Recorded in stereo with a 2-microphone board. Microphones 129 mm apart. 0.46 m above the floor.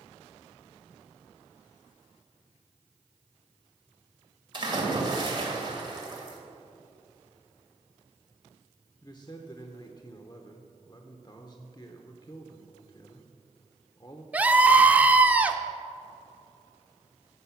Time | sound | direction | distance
4.5 | a splash | 35° right (ahead or behind) | 2 m
9.0 | a man speaking | 35° left (ahead or behind) | 0.8 m
14.3 | a scream | 10° right (ahead or behind) | 0.7 m